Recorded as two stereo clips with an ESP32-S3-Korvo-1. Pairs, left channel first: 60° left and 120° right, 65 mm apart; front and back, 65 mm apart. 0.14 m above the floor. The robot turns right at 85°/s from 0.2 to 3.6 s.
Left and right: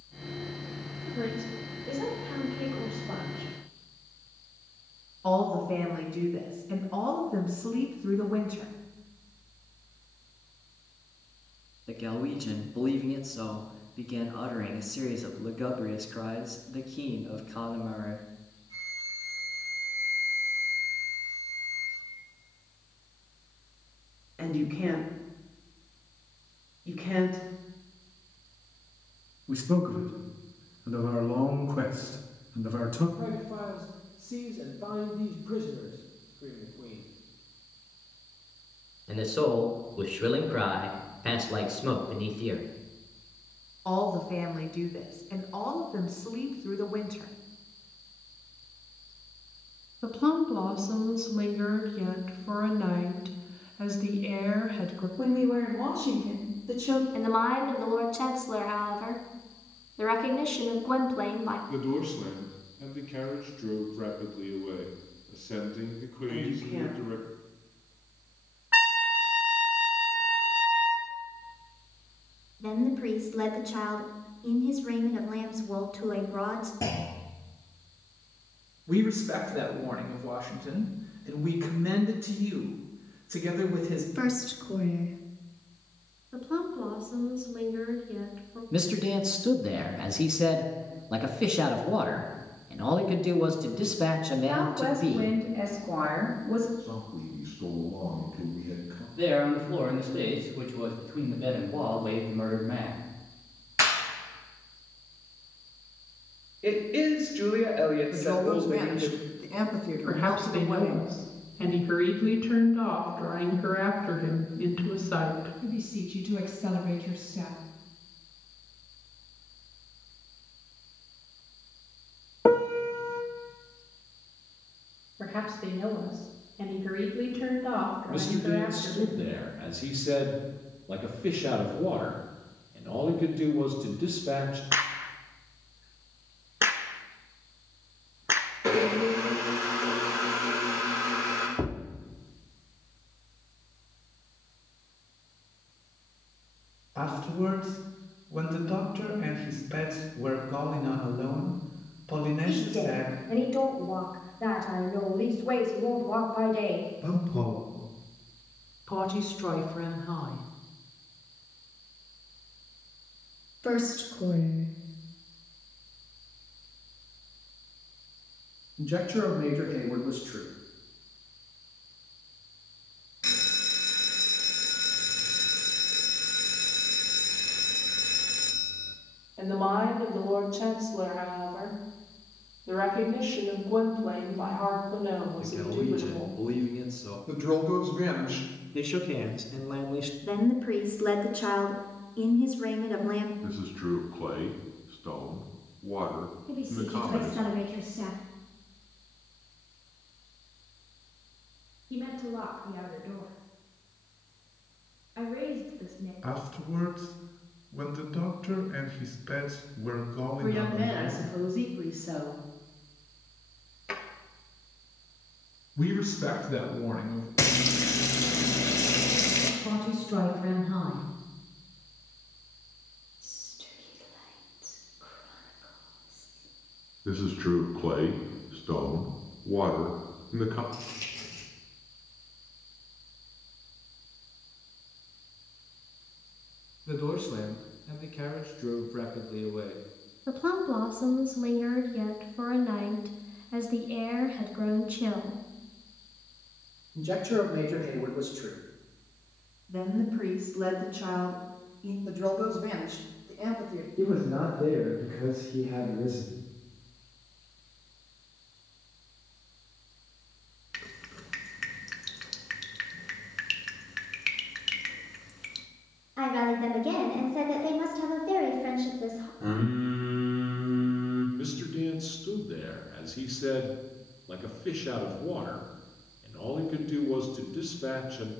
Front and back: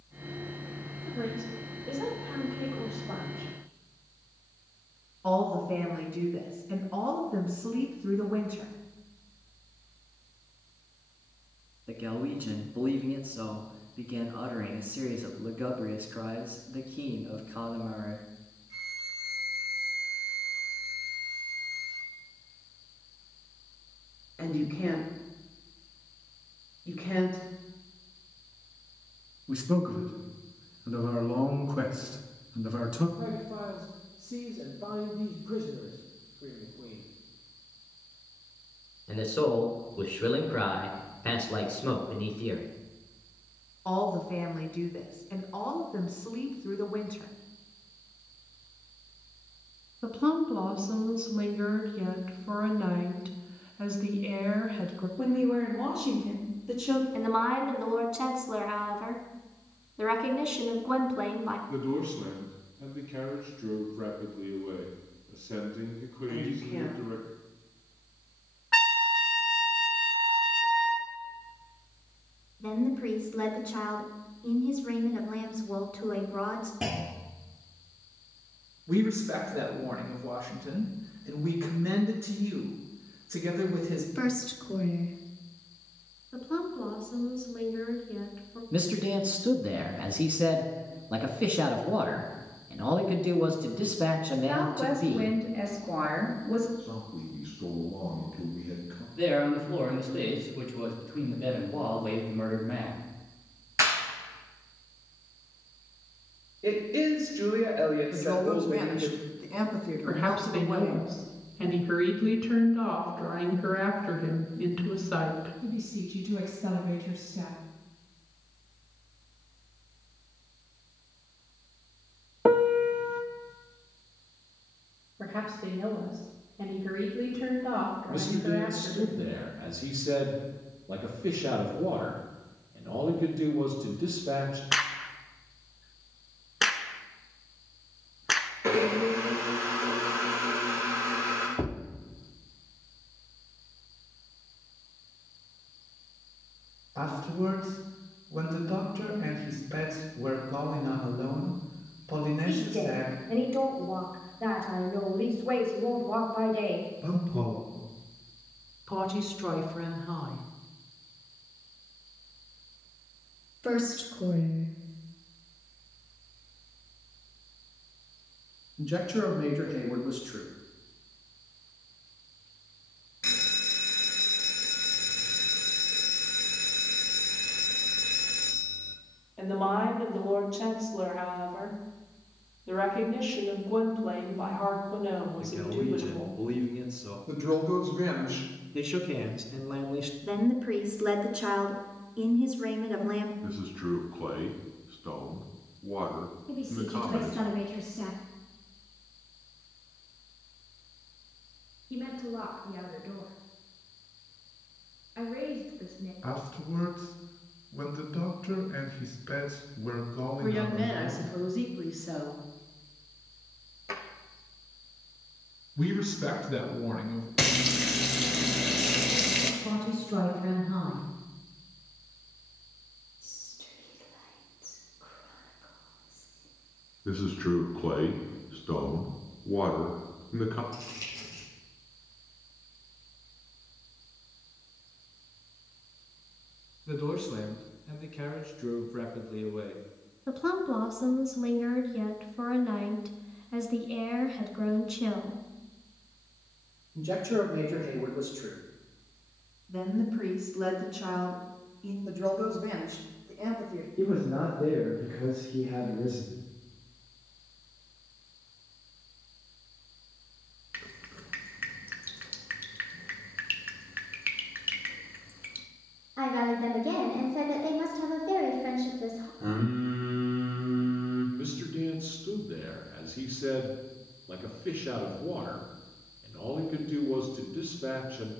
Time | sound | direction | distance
1.0 | a woman speaking | 25° left | 4.5 m
5.2 | a woman speaking | 160° right | 1.6 m
11.9 | a man speaking | 150° left | 1.2 m
18.7 | a flute | 95° left | 0.9 m
24.4 | a woman speaking | 60° right | 2.5 m
29.5 | a man speaking | 120° right | 1.4 m
33.2 | a man speaking | 170° right | 3 m
39.1 | a man speaking | 45° right | 1.4 m
43.9 | a woman speaking | straight ahead | 1.2 m
50.0 | a woman speaking | 175° right | 1.2 m
55.2 | a woman speaking | 100° right | 3.5 m
57.1 | a woman speaking | 125° left | 1.1 m
61.7 | a man speaking | 145° left | 2.5 m
66.3 | a woman speaking | 70° right | 2.5 m
68.7 | a trumpet | 75° right | 1.0 m
72.6 | a woman speaking | 35° right | 1.4 m
76.8 | a clunk | 100° left | 2.0 m
78.9 | a man speaking | 150° right | 1.9 m
84.2 | a woman speaking | 50° right | 1.1 m
86.3 | a woman speaking | 60° right | 1.3 m
88.7 | a man speaking | straight behind | 1.1 m
94.5 | a woman speaking | 95° right | 2.5 m
96.8 | a man speaking | 110° right | 1.9 m
99.2 | a man speaking | 85° right | 3 m
103.8 | a clap | 150° right | 2.5 m
106.6 | a woman speaking | 175° left | 3.5 m
108.1 | a woman speaking | 150° right | 1.2 m
110.1 | a woman speaking | 85° left | 1.6 m
115.6 | a woman speaking | 175° left | 4 m
122.5 | a piano | 110° left | 0.8 m
125.2 | a woman speaking | 170° left | 3 m
128.1 | a man speaking | 175° right | 2.5 m
134.7 | a crack | 95° right | 0.5 m
138.6 | a blender | 140° right | 3 m
141.6 | a thud | 75° right | 2 m
146.9 | a man speaking | 175° left | 3.5 m
152.4 | a woman speaking | 140° left | 2.5 m
157.0 | a man speaking | 130° left | 2 m
158.9 | a woman speaking | 105° left | 1.5 m
163.6 | a woman speaking | 125° left | 1.8 m
168.8 | a man speaking | 105° right | 1.4 m
173.2 | a bell | 40° left | 0.6 m
179.4 | a woman speaking | 90° right | 3 m
185.4 | a man speaking | 120° left | 1.4 m
187.3 | a woman speaking | 165° right | 2.5 m
188.7 | a man speaking | 120° left | 1.1 m
190.2 | a woman speaking | 115° left | 1.3 m
193.4 | a man speaking | 145° right | 1.5 m
196.5 | a woman speaking | 80° right | 1.5 m
201.9 | a woman speaking | 125° right | 2.5 m
206.2 | a man speaking | 40° right | 1.7 m
210.4 | a woman speaking | 90° right | 1.9 m
213.9 | a drawer | 165° left | 1.3 m
215.8 | a man speaking | 80° left | 1.7 m
217.4 | frying | 95° left | 1.3 m
219.6 | a woman speaking | straight behind | 4.5 m
223.2 | whispering | 50° right | 3.5 m
227.1 | a man speaking | 60° right | 1.3 m
230.7 | crumpling | 150° right | 3 m
236.9 | a man speaking | 65° left | 1.7 m
240.3 | a woman speaking | 105° right | 1.2 m
246.9 | a man speaking | 135° right | 3 m
249.7 | a woman speaking | 105° right | 1.8 m
252.1 | a woman speaking | 145° right | 3 m
254.0 | a man speaking | 75° right | 3 m
260.7 | dripping | 155° left | 0.8 m
266.2 | a woman speaking | 175° right | 3.5 m
269.4 | singing | 155° right | 3.5 m
271.4 | a man speaking | 145° left | 2.0 m